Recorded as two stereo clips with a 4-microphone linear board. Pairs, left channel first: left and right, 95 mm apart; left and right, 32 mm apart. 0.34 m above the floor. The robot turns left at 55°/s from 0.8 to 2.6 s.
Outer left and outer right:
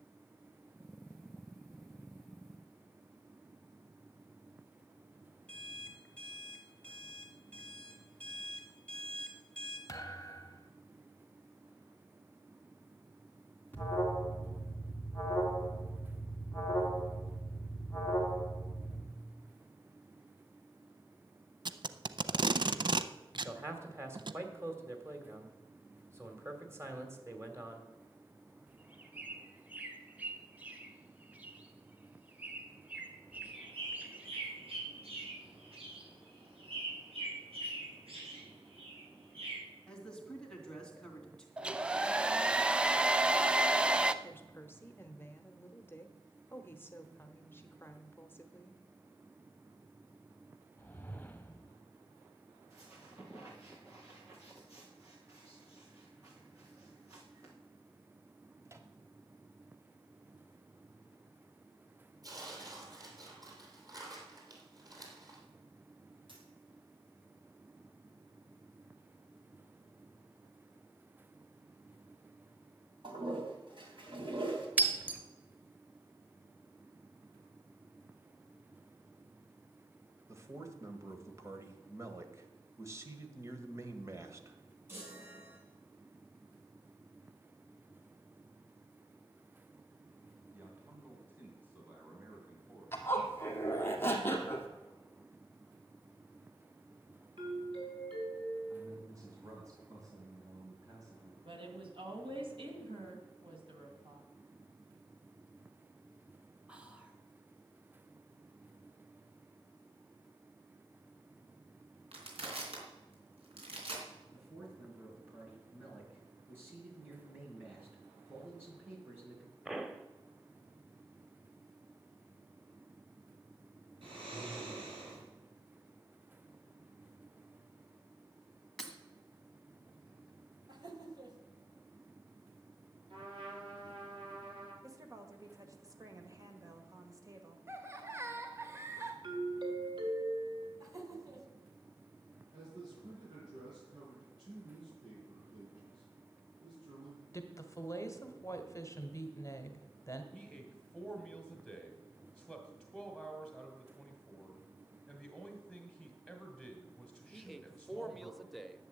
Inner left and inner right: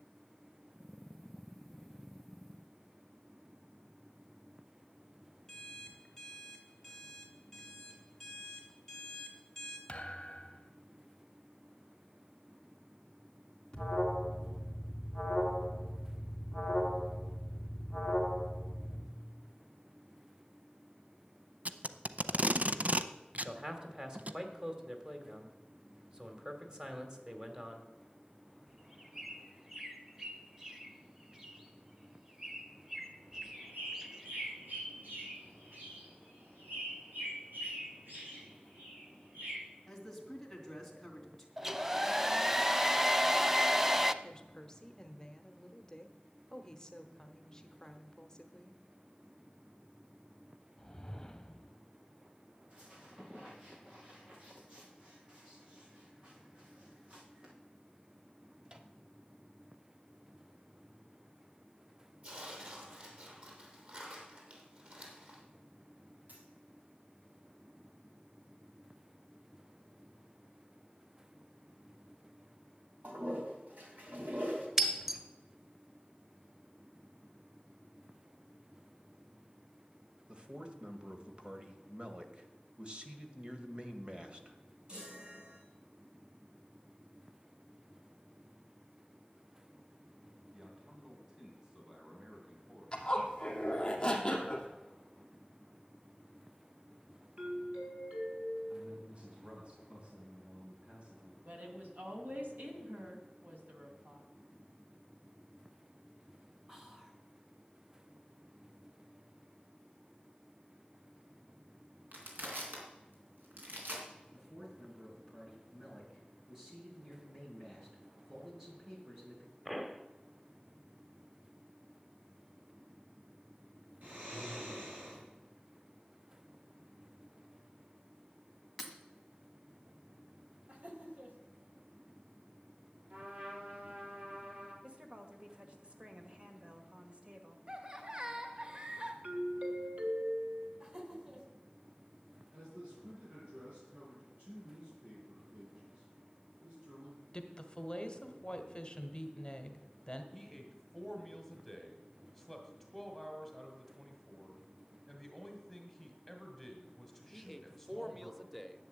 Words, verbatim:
Have to pass quite close to their playground, so in perfect silence they went on. As the sprinted address covered two... There's Percy and Van and little Dick. Oh, he's so kind, she cried impulsively. The fourth member of the party, Melek, was seated near the mainmast. The autumnal tints of our American forest. Missus Russ fussing on passively. But it was always in her, was the reply. Seated near the mainmast, folding some papers in a... Mister Balderby touched the spring of a handbell upon his table. As the sprinted address covered two newspaper pages, dipped the fillets of whitefish and beaten egg. Then he ate four meals a day, slept twelve hours out of the twenty-four, and the only thing he ever did was to shoot at four meals a day.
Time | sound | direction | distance
5.5 | an alarm clock | 15° left (ahead or behind) | 3.5 m
9.9 | a thud | 40° left (ahead or behind) | 1.0 m
13.7 | an alarm | 20° left (ahead or behind) | 3 m
21.6 | tape being pulled | 50° right (ahead or behind) | 0.6 m
23.3 | a man speaking | 30° right (ahead or behind) | 2 m
28.7 | a bird | 15° right (ahead or behind) | 1.5 m
33.3 | a bird | 75° right (ahead or behind) | 6 m
39.9 | a man speaking | 10° left (ahead or behind) | 3 m
41.6 | a hair dryer | 10° right (ahead or behind) | 0.5 m
44.2 | a woman speaking | 25° left (ahead or behind) | 1.0 m
50.8 | a whoosh | 15° left (ahead or behind) | 0.9 m
52.7 | a squeak | 35° right (ahead or behind) | 5 m
58.6 | a microwave | 30° right (ahead or behind) | 1.2 m
62.2 | tearing paper | 45° right (ahead or behind) | 3 m
66.3 | a dropped coin | 60° right (ahead or behind) | 3.5 m
73.0 | a toilet flushing | 60° right (ahead or behind) | 3 m
74.8 | breaking glass | 20° right (ahead or behind) | 1.4 m
80.3 | a man speaking | 30° right (ahead or behind) | 1.6 m
84.9 | a chime | 25° right (ahead or behind) | 6.5 m
90.5 | a man speaking | 20° right (ahead or behind) | 2.5 m
92.9 | a zipper | 25° left (ahead or behind) | 2 m
97.4 | a doorbell | 55° right (ahead or behind) | 4 m
98.7 | a man speaking | 35° right (ahead or behind) | 3 m
101.5 | a woman speaking | 65° right (ahead or behind) | 2.5 m
106.7 | whispering | 10° right (ahead or behind) | 1.9 m
112.1 | crushing | 75° right (ahead or behind) | 3.5 m
114.3 | a man speaking | 20° right (ahead or behind) | 3.5 m
119.7 | a pop | 10° right (ahead or behind) | 0.9 m
124.0 | snoring | 65° right (ahead or behind) | 6 m
128.8 | breaking glass | 5° left (ahead or behind) | 1.7 m
130.7 | laughter | 45° right (ahead or behind) | 2 m
133.1 | a trumpet | 60° right (ahead or behind) | 4 m
134.8 | a woman speaking | 35° right (ahead or behind) | 1.7 m
137.7 | laughter | 25° right (ahead or behind) | 1.0 m
139.2 | a doorbell | 50° right (ahead or behind) | 2.0 m
140.8 | laughter | 35° right (ahead or behind) | 3 m
142.5 | a man speaking | 55° right (ahead or behind) | 5 m
147.3 | a woman speaking | 30° left (ahead or behind) | 1.4 m
150.3 | a man speaking | 5° right (ahead or behind) | 1.6 m
157.3 | a man speaking | centre (ahead or behind) | 0.9 m